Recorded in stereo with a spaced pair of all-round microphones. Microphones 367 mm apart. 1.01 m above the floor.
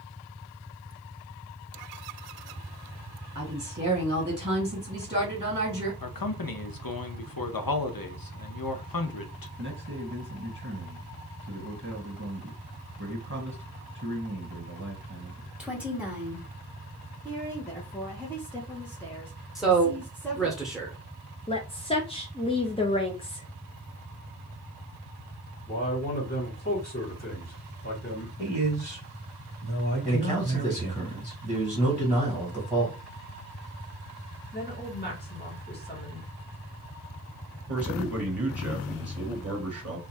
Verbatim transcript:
I've been staring all the time since we started on our journey. Our company is going before the holidays, and you're hundred. The next day, Vincent returned to the Hotel de Gondy, where he promised to remain during the lifetime of twenty-nine. Hearing, therefore, a heavy step on the stairs. So, rest assured. Let such leave the ranks. Why, one of them cloak sort of things, like them. He is. No, I In accounts of this occurrence, there is no denial of the fault. Then old Maximoff was summoned. Of course, everybody knew Jeff in his little barber shop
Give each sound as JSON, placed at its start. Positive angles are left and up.
{"t": 3.4, "sound": "a woman speaking", "side_deg": -35, "distance_m": 1.5}
{"t": 6.0, "sound": "a man speaking", "side_deg": 65, "distance_m": 0.6}
{"t": 9.6, "sound": "a man speaking", "side_deg": -30, "distance_m": 1.7}
{"t": 15.6, "sound": "a woman speaking", "side_deg": -5, "distance_m": 1.2}
{"t": 17.2, "sound": "a woman speaking", "side_deg": 5, "distance_m": 0.7}
{"t": 19.6, "sound": "a man speaking", "side_deg": 0, "distance_m": 0.9}
{"t": 21.5, "sound": "a woman speaking", "side_deg": 15, "distance_m": 0.5}
{"t": 25.7, "sound": "a man speaking", "side_deg": 30, "distance_m": 1.7}
{"t": 28.4, "sound": "a man speaking", "side_deg": 15, "distance_m": 1.7}
{"t": 30.1, "sound": "a man speaking", "side_deg": -20, "distance_m": 1.5}
{"t": 34.5, "sound": "a woman speaking", "side_deg": 25, "distance_m": 1.8}
{"t": 37.7, "sound": "a man speaking", "side_deg": -40, "distance_m": 1.5}